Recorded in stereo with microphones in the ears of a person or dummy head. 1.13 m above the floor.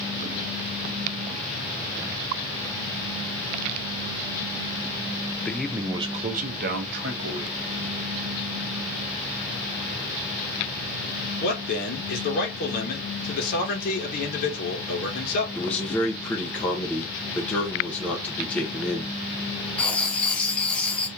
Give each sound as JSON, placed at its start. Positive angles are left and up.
{"t": 5.5, "sound": "a man speaking", "side_deg": 10, "distance_m": 0.5}
{"t": 11.4, "sound": "a man speaking", "side_deg": 50, "distance_m": 1.2}
{"t": 15.6, "sound": "a man speaking", "side_deg": 10, "distance_m": 0.9}
{"t": 19.8, "sound": "writing", "side_deg": 10, "distance_m": 0.8}